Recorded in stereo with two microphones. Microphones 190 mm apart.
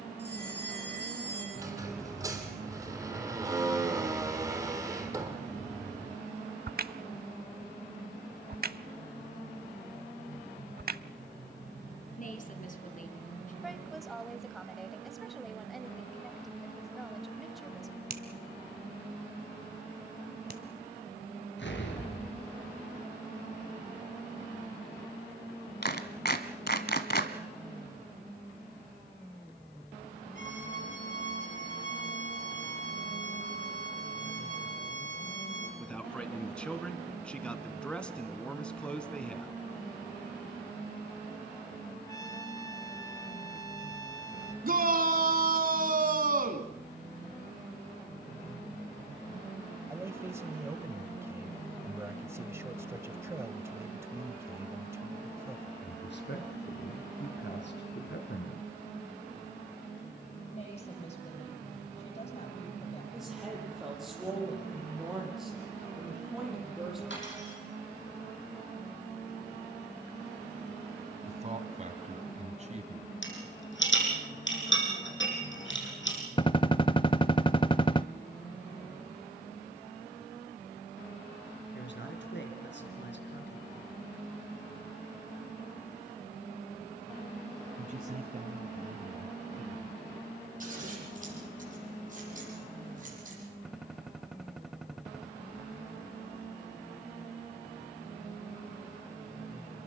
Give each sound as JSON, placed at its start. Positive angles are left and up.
{"t": 0.2, "sound": "a bell", "side_deg": 60, "distance_m": 9.0}
{"t": 1.6, "sound": "a squeak", "side_deg": -15, "distance_m": 4.0}
{"t": 6.7, "sound": "a crack", "side_deg": -55, "distance_m": 0.5}
{"t": 12.2, "sound": "a woman speaking", "side_deg": 45, "distance_m": 3.0}
{"t": 13.6, "sound": "a woman speaking", "side_deg": 0, "distance_m": 1.8}
{"t": 18.1, "sound": "a finger snap", "side_deg": -60, "distance_m": 1.8}
{"t": 21.6, "sound": "an explosion", "side_deg": 75, "distance_m": 5.0}
{"t": 25.8, "sound": "a clap", "side_deg": 60, "distance_m": 1.5}
{"t": 30.4, "sound": "a violin", "side_deg": 80, "distance_m": 5.5}
{"t": 35.8, "sound": "a man speaking", "side_deg": 5, "distance_m": 2.5}
{"t": 42.1, "sound": "a trumpet", "side_deg": 20, "distance_m": 2.5}
{"t": 44.6, "sound": "a shout", "side_deg": -50, "distance_m": 2.5}
{"t": 49.9, "sound": "a man speaking", "side_deg": -15, "distance_m": 1.1}
{"t": 55.8, "sound": "a man speaking", "side_deg": 70, "distance_m": 3.5}
{"t": 60.5, "sound": "a woman speaking", "side_deg": 35, "distance_m": 10.0}
{"t": 63.1, "sound": "a woman speaking", "side_deg": 0, "distance_m": 8.5}
{"t": 67.1, "sound": "cutlery clinking", "side_deg": 80, "distance_m": 5.5}
{"t": 71.3, "sound": "a man speaking", "side_deg": -35, "distance_m": 2.5}
{"t": 73.2, "sound": "a rattle", "side_deg": 85, "distance_m": 5.5}
{"t": 76.4, "sound": "a gunshot", "side_deg": 25, "distance_m": 0.5}
{"t": 81.7, "sound": "a man speaking", "side_deg": 70, "distance_m": 3.5}
{"t": 87.8, "sound": "a man speaking", "side_deg": -45, "distance_m": 1.8}
{"t": 90.6, "sound": "scissors", "side_deg": -45, "distance_m": 9.0}
{"t": 93.7, "sound": "a gunshot", "side_deg": 0, "distance_m": 0.5}